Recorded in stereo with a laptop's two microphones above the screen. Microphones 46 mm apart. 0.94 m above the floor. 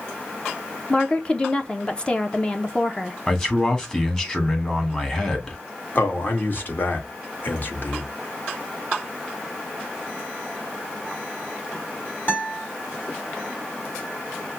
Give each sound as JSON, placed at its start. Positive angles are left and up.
{"t": 0.9, "sound": "a woman speaking", "side_deg": 20, "distance_m": 0.5}
{"t": 3.3, "sound": "a man speaking", "side_deg": 15, "distance_m": 1.8}
{"t": 6.0, "sound": "a man speaking", "side_deg": 40, "distance_m": 1.6}
{"t": 12.3, "sound": "a guitar", "side_deg": 45, "distance_m": 3.0}